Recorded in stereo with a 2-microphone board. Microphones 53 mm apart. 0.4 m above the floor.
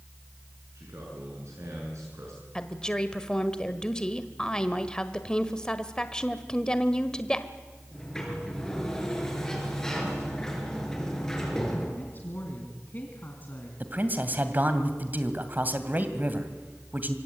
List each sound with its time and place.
0.8 s a man speaking: 75° right (ahead or behind), 6 m
2.5 s a woman speaking: 15° left (ahead or behind), 1.4 m
7.9 s a sliding door: 10° left (ahead or behind), 6.5 m
11.9 s a woman speaking: 40° left (ahead or behind), 3.5 m
13.8 s a man speaking: 35° right (ahead or behind), 2 m